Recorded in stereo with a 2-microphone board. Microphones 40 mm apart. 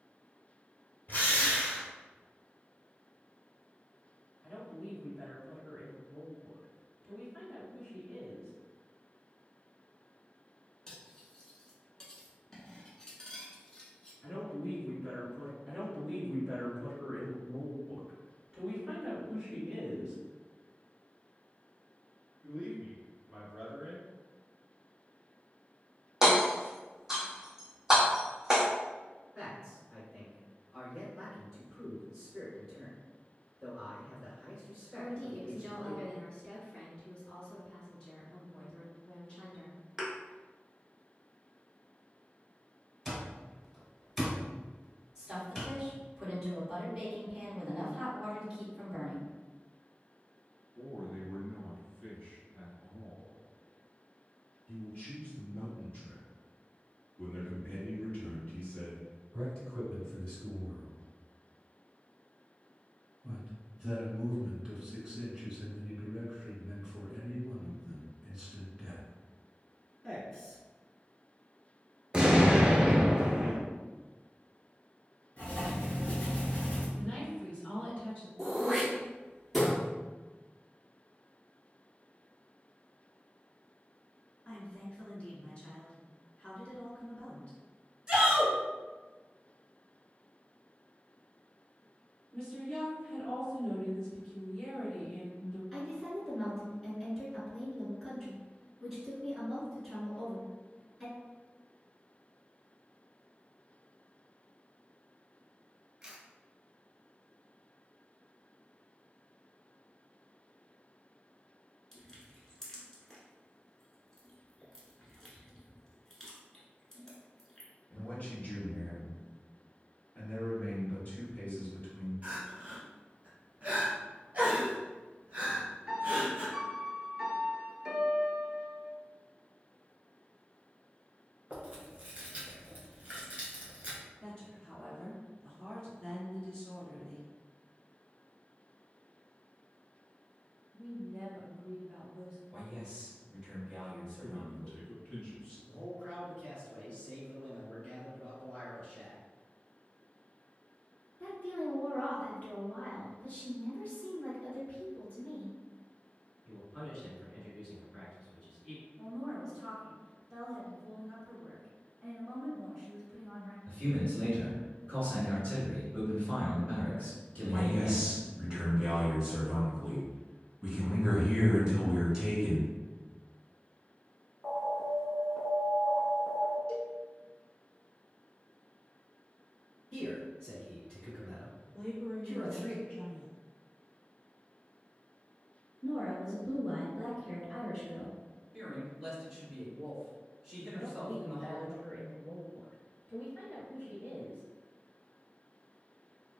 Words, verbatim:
I don't believe we better put her in Rollwood till we find out who she is. I don't believe we better put I don't believe we better put her in Rollwood till we find out who she is. Believe me, my brethren. Facts, I think, are yet lacking to prove the spirit return. Though I have the highest respect. Our team is jollier than our scout friend, who is also a passenger on board the Ramchunder. Stuff the fish, put into a buttered baking pan with enough hot water to keep from burning. Or they were not fish at all. He will choose the mountain trail. When their companion returned, he said, "Correct equipment for the schoolroom." But that movement of six inches in any direction meant for any one of them instant death. X. Knife freeze all it touches. I am thankful indeed, my child. How did it all come about? Mister Young had also noted this peculiarity in the... I descended the mountain and entered a plain-level country, which took me a month to travel over. And And when she drew near him, and there remained but two paces between better, however, the heart than the disorderly. We never agreed about this. Why, yes, returned Galliard Servant. Take a pinch of salt. The whole crowd of castaways, save for the women, were gathered about the wireless shack. That feeling wore off after a while, but she never seemed like other people to me. You will punish him for introducing a practice which is equal. While Nora was talking, Belle had been folding up her work, and in a moment more she was putting on her... A few minutes later, Cossack artillery opened fire on the barracks, killing... Why, yes, returned Galliard sardonically. We can linger here until we are taken. Here, said he to Cucumetto. Laboring here are three. Nora was a blue-eyed, black-haired Irish girl. Fearing lest it should be a wolf, she hid herself in the hollow. Her in Rollwood. Can we find out who she is?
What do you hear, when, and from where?
1.1 s a drill: 60° left (ahead or behind), 1.1 m
4.4 s a woman speaking: 20° left (ahead or behind), 1.8 m
10.9 s cutlery clinking: 15° left (ahead or behind), 0.8 m
14.2 s a woman speaking: 30° left (ahead or behind), 1.6 m
15.7 s a woman speaking: 15° right (ahead or behind), 1.8 m
22.4 s a man speaking: 20° right (ahead or behind), 1.9 m
26.2 s hammering: 15° right (ahead or behind), 1.4 m
29.4 s a man speaking: 5° right (ahead or behind), 1.9 m
35.0 s a woman speaking: 25° left (ahead or behind), 1.8 m
40.0 s a thud: 10° right (ahead or behind), 0.8 m
43.0 s an alarm clock: 5° left (ahead or behind), 1.1 m
45.1 s a woman speaking: 10° right (ahead or behind), 1.7 m
50.8 s a man speaking: 30° left (ahead or behind), 1.2 m
54.7 s a man speaking: 30° left (ahead or behind), 1.6 m
59.3 s a man speaking: 15° left (ahead or behind), 1.9 m
63.2 s a man speaking: 20° right (ahead or behind), 1.1 m
70.0 s a man speaking: 15° left (ahead or behind), 1.1 m
72.1 s an explosion: 25° right (ahead or behind), 0.6 m
75.4 s writing: 35° left (ahead or behind), 1.4 m
77.0 s a woman speaking: 30° left (ahead or behind), 1.3 m
78.4 s throat clearing: 5° right (ahead or behind), 1.5 m
84.5 s a woman speaking: 30° left (ahead or behind), 1.2 m
88.1 s a shout: 20° right (ahead or behind), 1.6 m
92.3 s a woman speaking: 15° left (ahead or behind), 1.4 m
95.7 s a woman speaking: 5° right (ahead or behind), 1.4 m
106.0 s a camera shutter: 15° right (ahead or behind), 1.0 m
111.9 s crushing: 10° left (ahead or behind), 0.9 m
117.9 s a man speaking: 45° left (ahead or behind), 1.4 m
122.2 s crying: 35° right (ahead or behind), 1.3 m
125.9 s a piano: 20° right (ahead or behind), 0.5 m
131.5 s chewing: 35° right (ahead or behind), 1.1 m
134.2 s a woman speaking: 20° left (ahead or behind), 1.8 m
140.7 s a woman speaking: 20° right (ahead or behind), 1.2 m
142.5 s a man speaking: 15° right (ahead or behind), 1.8 m
144.2 s a man speaking: 15° left (ahead or behind), 1.2 m
145.7 s a man speaking: 25° left (ahead or behind), 1.6 m
151.2 s a woman speaking: 40° left (ahead or behind), 1.5 m
156.4 s a man speaking: 20° left (ahead or behind), 1.5 m
159.0 s a woman speaking: 10° right (ahead or behind), 1.3 m
163.7 s a man speaking: 30° left (ahead or behind), 1.7 m
167.5 s a man speaking: 20° right (ahead or behind), 1.2 m
174.4 s an alarm: 5° left (ahead or behind), 0.8 m
176.7 s a cowbell: 30° left (ahead or behind), 0.6 m
179.9 s a man speaking: 15° left (ahead or behind), 1.7 m
181.7 s a woman speaking: 25° left (ahead or behind), 1.5 m
185.8 s a woman speaking: 5° left (ahead or behind), 1.6 m
188.5 s a man speaking: 15° right (ahead or behind), 1.3 m
190.7 s a woman speaking: 45° left (ahead or behind), 1.5 m